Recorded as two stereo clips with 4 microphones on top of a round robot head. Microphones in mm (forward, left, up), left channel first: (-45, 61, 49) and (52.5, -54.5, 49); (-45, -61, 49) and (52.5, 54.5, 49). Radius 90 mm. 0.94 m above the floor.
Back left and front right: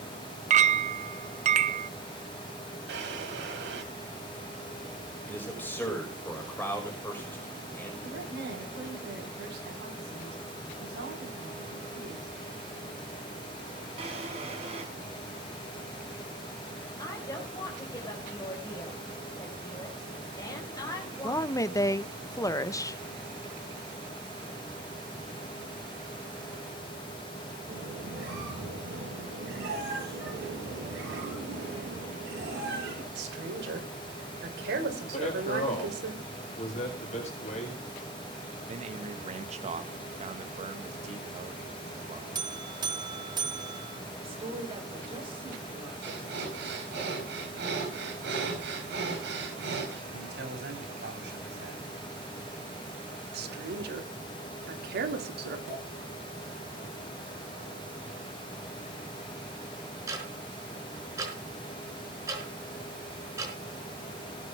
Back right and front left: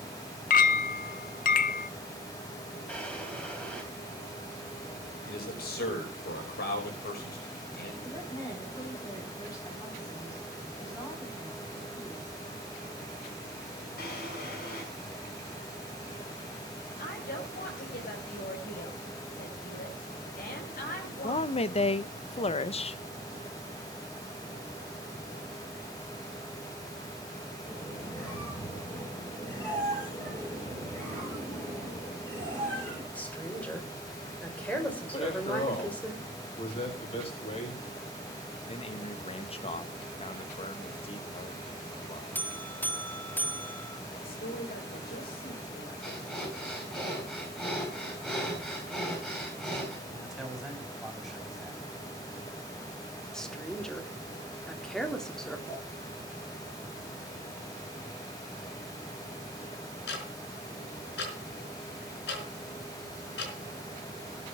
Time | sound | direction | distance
0.5 | a clink | 95° right | 0.5 m
2.9 | a drawer | 45° right | 3.5 m
5.2 | a man speaking | 150° right | 5.5 m
8.0 | a woman speaking | 65° right | 9 m
14.0 | a drawer | 105° right | 6 m
17.0 | a woman speaking | 160° right | 4.5 m
21.2 | a woman speaking | 165° right | 0.8 m
27.7 | a squeak | 60° right | 9 m
33.1 | a woman speaking | 50° right | 4.5 m
35.1 | a man speaking | 175° left | 6 m
38.7 | a man speaking | 85° right | 1.5 m
42.4 | a buzzer | 65° right | 0.9 m
44.2 | a woman speaking | 105° right | 5 m
46.0 | breathing | 45° right | 9 m
50.1 | a man speaking | 40° right | 7 m
53.3 | a woman speaking | 45° right | 2.5 m
55.7 | a pop | 55° right | 6.5 m
60.1 | ticking | 120° right | 5 m